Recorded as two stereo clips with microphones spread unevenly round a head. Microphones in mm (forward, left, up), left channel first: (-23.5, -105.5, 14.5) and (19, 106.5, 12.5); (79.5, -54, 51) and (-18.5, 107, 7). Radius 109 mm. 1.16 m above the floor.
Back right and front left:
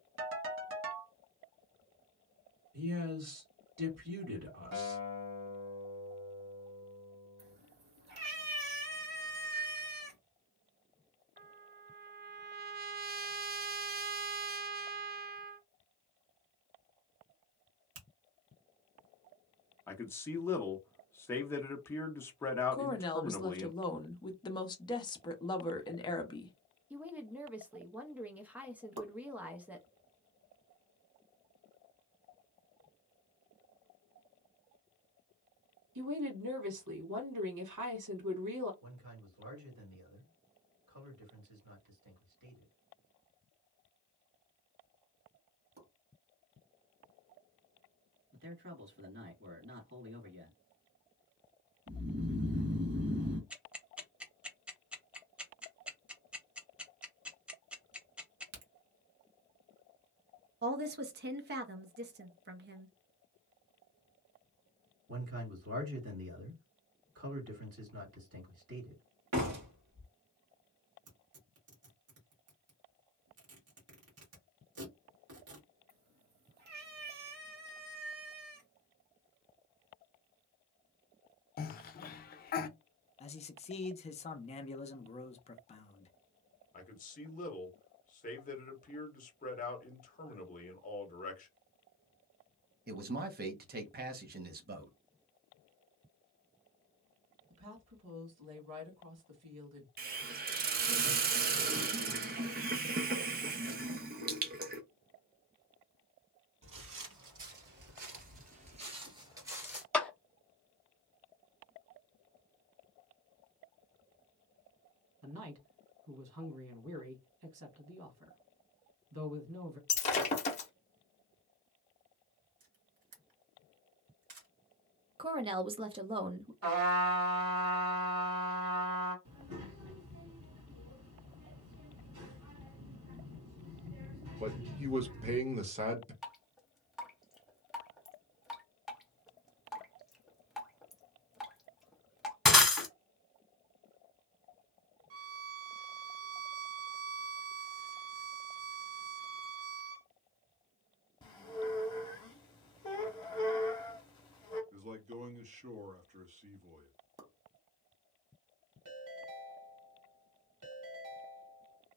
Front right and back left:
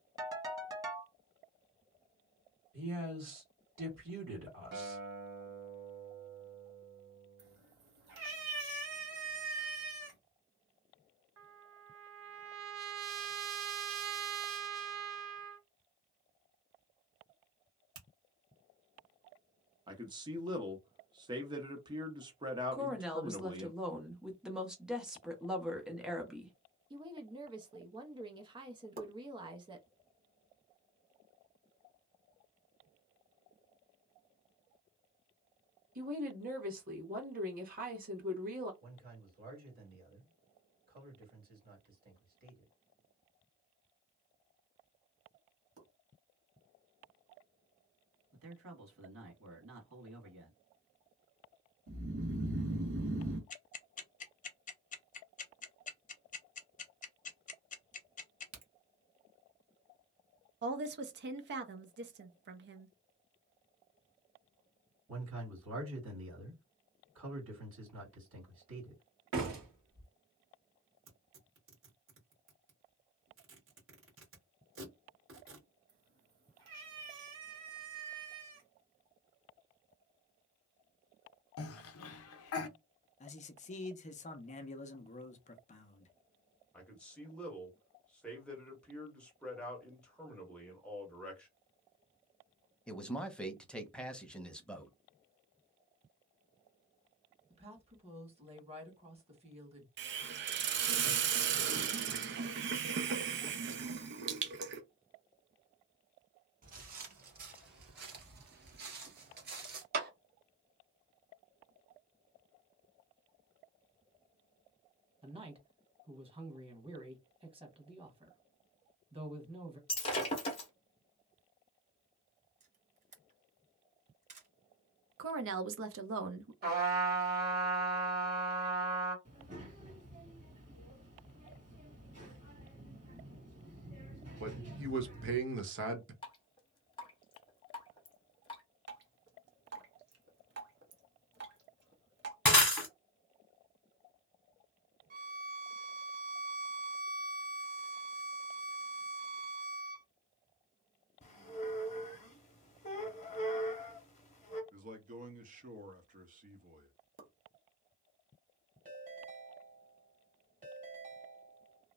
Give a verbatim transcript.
He has deputed us. I could see little, save that it appeared to spread out Coronel was left alone with the most desperate lover in Araby. He waited nervously, wondering if Hyacinth would realize that... He waited nervously, wondering if Hyacinth would realize... One kind was larger than the other. Color differences not distinctly stated. But their troubles for the night were not wholly over yet. All this was ten fathoms distant from him. One kind was larger than the other. Color differences not distinctly stated. As he succeeds, his somnambulism grows profound. I could see little, save that it appeared to spread out interminably in all directions. It was my fate to take passage in this boat. The path proposed lay right across the field and... The knight, who was hungry and weary, accepted the offer, though with no... Ver- Coronel was left alone. But he was paying the sad... like going ashore after a sea voyage.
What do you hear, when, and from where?
0.2 s a ringtone: 45° left, 1.0 m
2.7 s a man speaking: 115° left, 1.9 m
4.7 s a guitar: 90° left, 1.4 m
7.4 s a cat meowing: 115° left, 1.7 m
11.4 s a trumpet: 130° left, 0.5 m
17.9 s a finger snap: 115° left, 1.6 m
19.9 s a man speaking: straight behind, 0.6 m
22.7 s a woman speaking: 165° right, 0.6 m
26.9 s a woman speaking: 160° left, 0.5 m
29.0 s a pop: 75° left, 1.1 m
36.0 s a woman speaking: 75° left, 1.4 m
38.8 s a man speaking: 80° left, 1.7 m
45.8 s a pop: 115° left, 1.4 m
48.3 s a man speaking: 120° left, 1.6 m
51.9 s snoring: 120° left, 1.4 m
53.5 s ticking: 5° right, 0.6 m
58.5 s a crack: 65° left, 2.0 m
60.6 s a woman speaking: 120° left, 0.7 m
65.1 s a man speaking: 115° left, 2.0 m
69.3 s a door slam: 95° left, 1.4 m
71.1 s tearing paper: 105° left, 1.6 m
75.9 s a cat meowing: 105° left, 1.0 m
81.6 s a cough: 50° right, 0.6 m
83.2 s a man speaking: 95° right, 0.5 m
86.7 s a man speaking: 150° right, 1.0 m
92.9 s a man speaking: 25° left, 0.7 m
97.5 s a woman speaking: 65° left, 1.6 m
100.0 s a hiss: 130° left, 0.5 m
106.6 s footsteps: 70° left, 1.9 m; by 109.8 s 160° left, 1.3 m
109.9 s a clap: 175° left, 0.6 m
115.2 s a man speaking: 60° left, 1.3 m
119.9 s breaking glass: 60° right, 0.8 m
122.6 s a camera shutter: 65° left, 1.4 m
125.2 s a woman speaking: 150° left, 0.5 m
126.6 s a trumpet: 75° left, 1.7 m
129.2 s a child speaking: 70° left, 1.9 m
134.4 s a man speaking: 140° left, 0.9 m
136.2 s dripping: 10° right, 0.8 m
138.9 s dripping: 170° left, 0.6 m
142.4 s breaking glass: 15° right, 1.1 m
145.1 s a violin: 90° left, 0.6 m
151.2 s a squeak: 35° right, 0.9 m
154.7 s a man speaking: 130° left, 0.8 m
157.2 s a pop: 150° left, 0.7 m
158.8 s a ringtone: 65° left, 1.3 m